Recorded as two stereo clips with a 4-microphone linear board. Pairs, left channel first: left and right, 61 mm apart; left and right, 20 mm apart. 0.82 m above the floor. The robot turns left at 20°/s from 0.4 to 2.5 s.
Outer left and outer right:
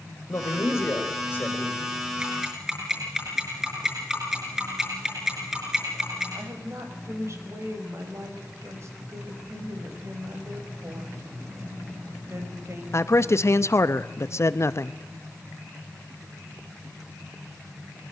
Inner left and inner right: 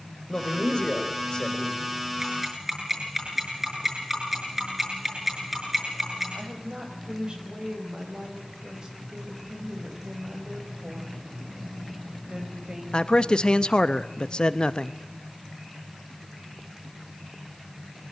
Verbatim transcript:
Noch nie hier, der Brief. I have not finished weighing my life against the good opinion of him I live for. Then faith. I pressed his hands harder, but said nothing.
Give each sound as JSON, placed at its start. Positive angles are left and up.
{"t": 0.3, "sound": "a man speaking", "azimuth_deg": 55, "distance_m": 4.0}
{"t": 2.2, "sound": "ticking", "side_deg": -15, "distance_m": 7.5}
{"t": 6.3, "sound": "a woman speaking", "side_deg": -45, "distance_m": 4.5}
{"t": 12.9, "sound": "a man speaking", "side_deg": 45, "distance_m": 0.8}